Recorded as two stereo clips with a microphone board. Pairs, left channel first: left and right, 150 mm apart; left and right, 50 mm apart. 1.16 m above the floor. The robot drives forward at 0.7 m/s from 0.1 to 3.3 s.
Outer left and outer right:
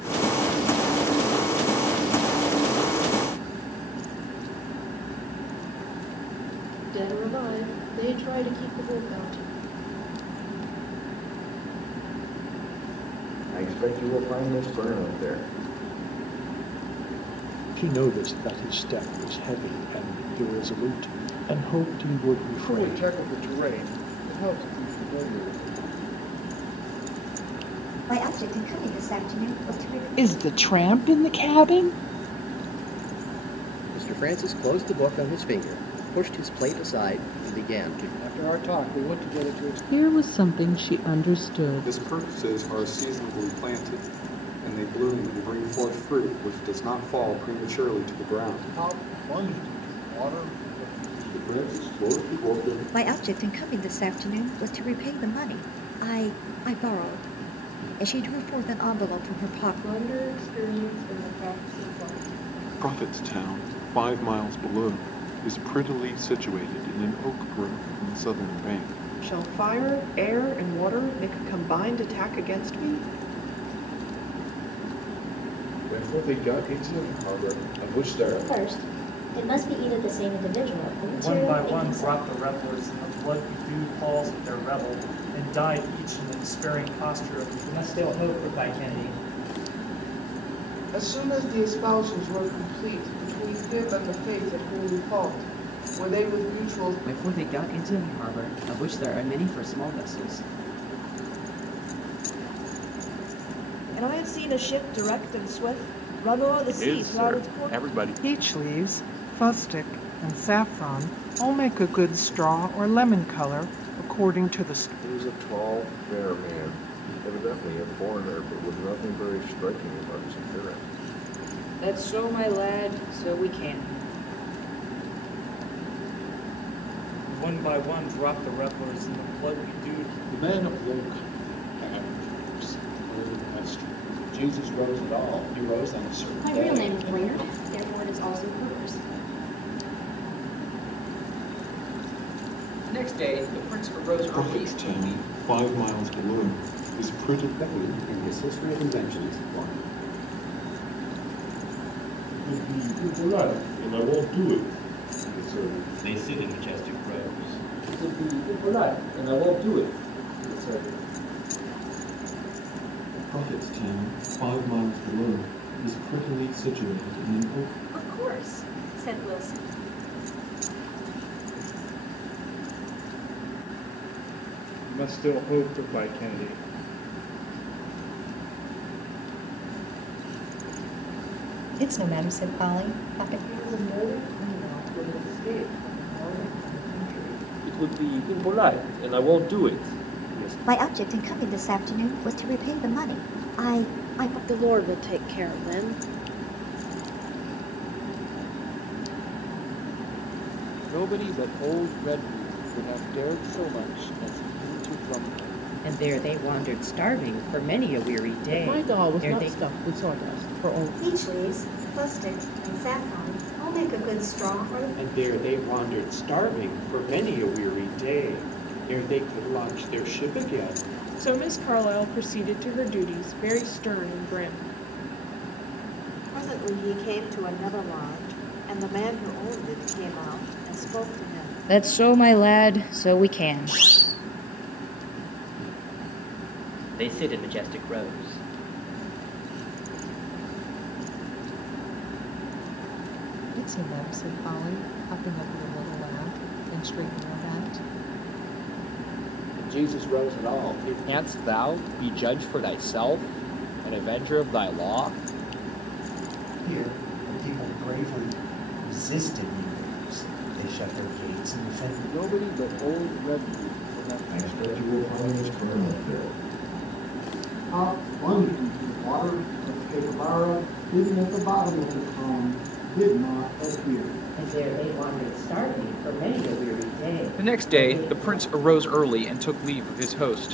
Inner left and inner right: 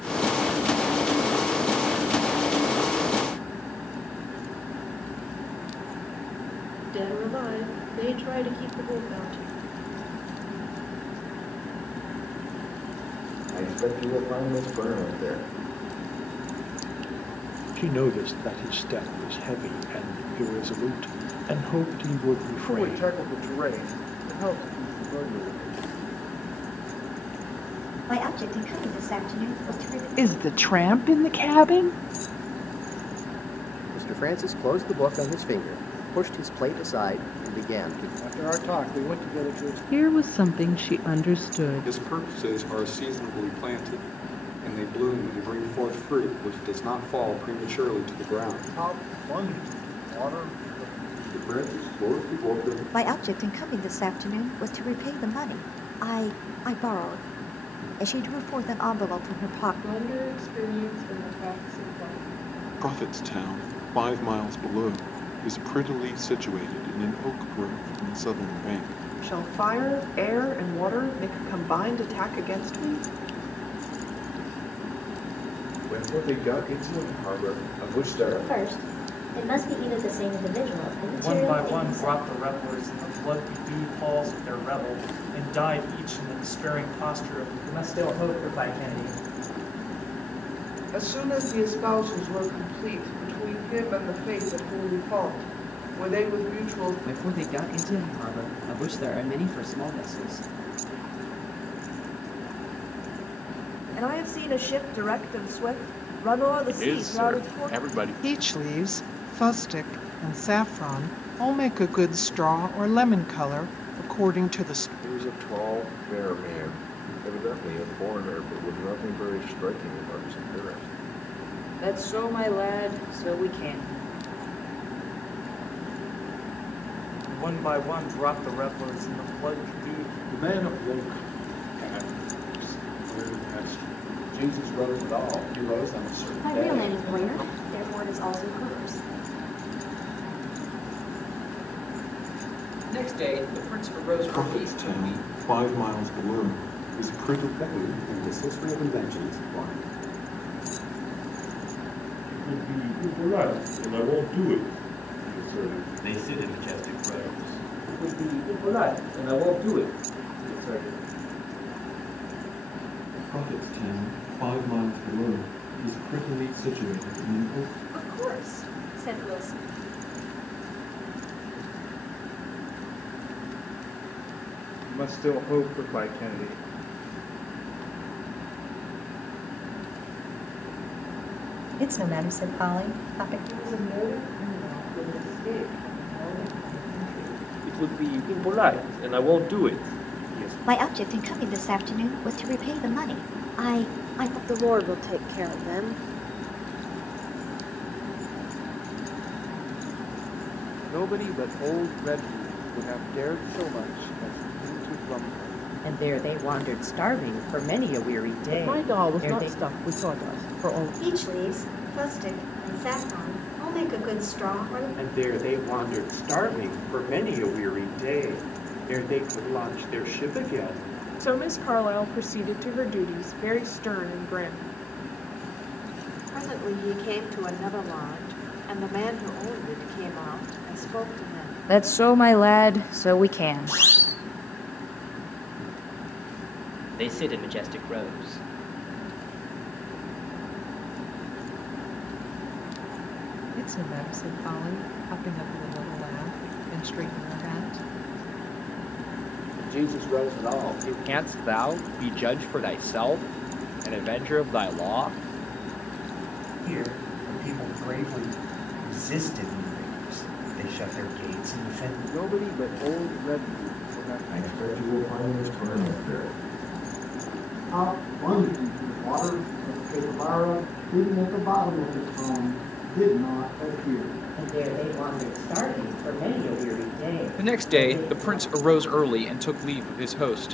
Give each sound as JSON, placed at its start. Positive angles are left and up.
{"t": 6.9, "sound": "a woman speaking", "side_deg": -30, "distance_m": 4.5}
{"t": 13.5, "sound": "a man speaking", "side_deg": 0, "distance_m": 3.0}
{"t": 17.8, "sound": "a man speaking", "side_deg": 30, "distance_m": 1.2}
{"t": 22.6, "sound": "a man speaking", "side_deg": 80, "distance_m": 1.9}
{"t": 28.1, "sound": "a woman speaking", "side_deg": 20, "distance_m": 7.5}
{"t": 30.2, "sound": "a woman speaking", "side_deg": 40, "distance_m": 0.6}
{"t": 33.9, "sound": "a man speaking", "side_deg": 85, "distance_m": 0.6}
{"t": 38.2, "sound": "a man speaking", "side_deg": 50, "distance_m": 1.5}
{"t": 39.9, "sound": "a woman speaking", "side_deg": 30, "distance_m": 0.6}
{"t": 41.9, "sound": "a man speaking", "side_deg": 25, "distance_m": 2.5}
{"t": 48.8, "sound": "a man speaking", "side_deg": -40, "distance_m": 2.0}
{"t": 51.1, "sound": "a man speaking", "side_deg": 50, "distance_m": 3.5}
{"t": 52.9, "sound": "a woman speaking", "side_deg": 80, "distance_m": 0.9}
{"t": 59.8, "sound": "a woman speaking", "side_deg": 5, "distance_m": 4.5}
{"t": 62.8, "sound": "a man speaking", "side_deg": 10, "distance_m": 0.8}
{"t": 69.2, "sound": "a woman speaking", "side_deg": 65, "distance_m": 2.5}
{"t": 75.9, "sound": "a man speaking", "side_deg": 85, "distance_m": 3.5}
{"t": 78.5, "sound": "a woman speaking", "side_deg": 35, "distance_m": 4.0}
{"t": 81.1, "sound": "a man speaking", "side_deg": 20, "distance_m": 5.5}
{"t": 87.7, "sound": "a man speaking", "side_deg": 70, "distance_m": 4.5}
{"t": 90.9, "sound": "a woman speaking", "side_deg": -30, "distance_m": 5.0}
{"t": 97.0, "sound": "a man speaking", "side_deg": 0, "distance_m": 1.4}
{"t": 104.0, "sound": "a woman speaking", "side_deg": 45, "distance_m": 2.0}
{"t": 106.7, "sound": "a man speaking", "side_deg": -10, "distance_m": 1.0}
{"t": 108.2, "sound": "a woman speaking", "side_deg": 10, "distance_m": 0.7}
{"t": 115.0, "sound": "a man speaking", "side_deg": 30, "distance_m": 1.6}
{"t": 121.8, "sound": "a woman speaking", "side_deg": 55, "distance_m": 3.5}
{"t": 127.2, "sound": "a man speaking", "side_deg": 75, "distance_m": 2.5}
{"t": 130.3, "sound": "a man speaking", "side_deg": 40, "distance_m": 4.0}
{"t": 134.2, "sound": "a woman speaking", "side_deg": 50, "distance_m": 5.0}
{"t": 136.4, "sound": "a woman speaking", "side_deg": 70, "distance_m": 8.5}
{"t": 142.9, "sound": "a man speaking", "side_deg": 0, "distance_m": 6.5}
{"t": 144.3, "sound": "a man speaking", "side_deg": 55, "distance_m": 4.5}
{"t": 147.6, "sound": "a man speaking", "side_deg": 80, "distance_m": 4.0}
{"t": 152.3, "sound": "a man speaking", "side_deg": -40, "distance_m": 7.5}
{"t": 156.0, "sound": "a man speaking", "side_deg": 45, "distance_m": 9.5}
{"t": 157.9, "sound": "a man speaking", "side_deg": -40, "distance_m": 9.5}
{"t": 163.3, "sound": "a man speaking", "side_deg": -40, "distance_m": 7.0}
{"t": 167.9, "sound": "a woman speaking", "side_deg": 0, "distance_m": 4.0}
{"t": 174.9, "sound": "a man speaking", "side_deg": 70, "distance_m": 1.5}
{"t": 181.8, "sound": "a woman speaking", "side_deg": -50, "distance_m": 1.9}
{"t": 183.5, "sound": "a woman speaking", "side_deg": 10, "distance_m": 4.0}
{"t": 187.7, "sound": "a man speaking", "side_deg": -35, "distance_m": 1.7}
{"t": 190.7, "sound": "a woman speaking", "side_deg": 20, "distance_m": 1.8}
{"t": 194.5, "sound": "a woman speaking", "side_deg": -65, "distance_m": 0.7}
{"t": 200.9, "sound": "a man speaking", "side_deg": 45, "distance_m": 0.9}
{"t": 205.8, "sound": "a woman speaking", "side_deg": 80, "distance_m": 1.4}
{"t": 208.5, "sound": "a woman speaking", "side_deg": -60, "distance_m": 1.0}
{"t": 211.0, "sound": "a woman speaking", "side_deg": -20, "distance_m": 5.5}
{"t": 215.0, "sound": "a woman speaking", "side_deg": 45, "distance_m": 2.5}
{"t": 221.2, "sound": "a woman speaking", "side_deg": 60, "distance_m": 1.5}
{"t": 226.3, "sound": "a woman speaking", "side_deg": 50, "distance_m": 3.5}
{"t": 231.7, "sound": "a woman speaking", "side_deg": 60, "distance_m": 0.6}
{"t": 233.7, "sound": "a siren", "side_deg": 60, "distance_m": 7.5}
{"t": 236.9, "sound": "a man speaking", "side_deg": -10, "distance_m": 1.7}
{"t": 243.6, "sound": "a woman speaking", "side_deg": 30, "distance_m": 1.2}
{"t": 249.6, "sound": "a woman speaking", "side_deg": 35, "distance_m": 4.0}
{"t": 251.1, "sound": "a man speaking", "side_deg": 35, "distance_m": 0.6}
{"t": 256.6, "sound": "a man speaking", "side_deg": -30, "distance_m": 5.5}
{"t": 262.1, "sound": "a man speaking", "side_deg": 45, "distance_m": 0.9}
{"t": 264.3, "sound": "a man speaking", "side_deg": 55, "distance_m": 8.0}
{"t": 267.7, "sound": "a man speaking", "side_deg": 20, "distance_m": 8.0}
{"t": 274.4, "sound": "a woman speaking", "side_deg": 20, "distance_m": 6.0}
{"t": 277.4, "sound": "a man speaking", "side_deg": 5, "distance_m": 0.7}